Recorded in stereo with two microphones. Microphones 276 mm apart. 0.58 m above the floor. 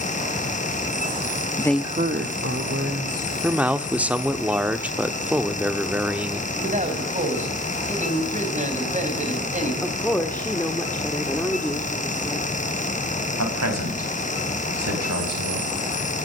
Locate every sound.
1.6 s a woman speaking: 20° left (ahead or behind), 0.6 m; by 3.3 s 55° right (ahead or behind), 2.5 m
3.4 s a man speaking: 5° right (ahead or behind), 1.1 m
6.6 s a man speaking: 25° right (ahead or behind), 4 m
9.8 s a woman speaking: 5° left (ahead or behind), 1.4 m
13.4 s a man speaking: 75° right (ahead or behind), 4.5 m